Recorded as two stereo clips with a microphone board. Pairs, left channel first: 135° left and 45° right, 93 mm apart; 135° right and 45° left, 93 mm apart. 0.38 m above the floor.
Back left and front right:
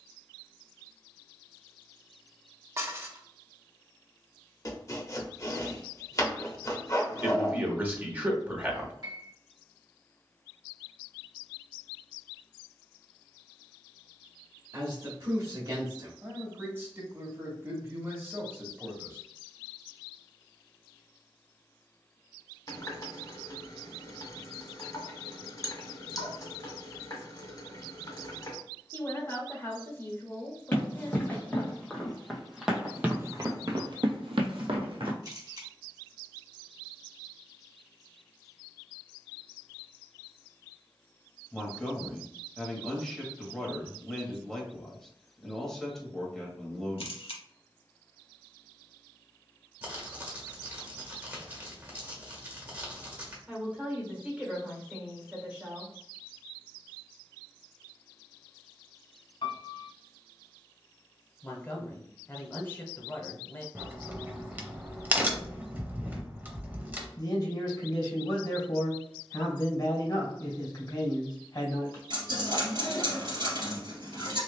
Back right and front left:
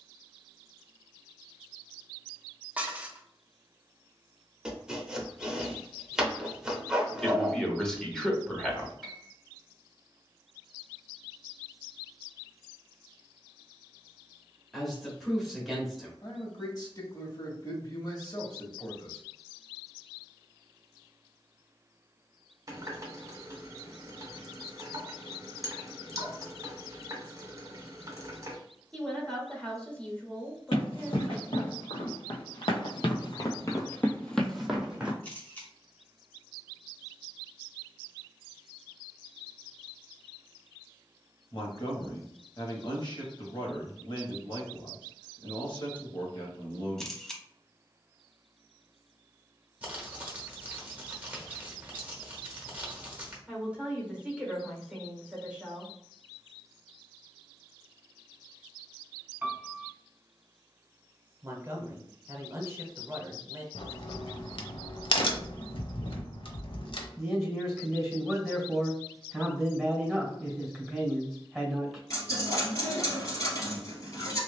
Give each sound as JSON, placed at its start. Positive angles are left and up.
{"t": 2.8, "sound": "dishes clattering", "azimuth_deg": -15, "distance_m": 0.5}
{"t": 4.7, "sound": "chopping", "azimuth_deg": 120, "distance_m": 0.7}
{"t": 7.2, "sound": "a man speaking", "azimuth_deg": -65, "distance_m": 0.9}
{"t": 9.0, "sound": "a piano", "azimuth_deg": -50, "distance_m": 1.4}
{"t": 14.7, "sound": "a man speaking", "azimuth_deg": -45, "distance_m": 1.2}
{"t": 16.2, "sound": "a man speaking", "azimuth_deg": -100, "distance_m": 1.6}
{"t": 22.7, "sound": "a running tap", "azimuth_deg": 95, "distance_m": 1.0}
{"t": 28.9, "sound": "a woman speaking", "azimuth_deg": 160, "distance_m": 0.9}
{"t": 30.7, "sound": "running footsteps", "azimuth_deg": -155, "distance_m": 1.9}
{"t": 35.2, "sound": "a camera shutter", "azimuth_deg": -70, "distance_m": 1.3}
{"t": 41.5, "sound": "a man speaking", "azimuth_deg": -140, "distance_m": 1.4}
{"t": 47.0, "sound": "a camera shutter", "azimuth_deg": 140, "distance_m": 0.8}
{"t": 49.8, "sound": "crumpling", "azimuth_deg": -5, "distance_m": 1.2}
{"t": 53.5, "sound": "a woman speaking", "azimuth_deg": -5, "distance_m": 1.3}
{"t": 59.4, "sound": "a piano", "azimuth_deg": 115, "distance_m": 0.6}
{"t": 61.4, "sound": "a man speaking", "azimuth_deg": 80, "distance_m": 1.0}
{"t": 63.8, "sound": "a crack", "azimuth_deg": -115, "distance_m": 0.6}
{"t": 67.2, "sound": "a man speaking", "azimuth_deg": 135, "distance_m": 2.0}
{"t": 72.1, "sound": "a dropped coin", "azimuth_deg": -85, "distance_m": 1.7}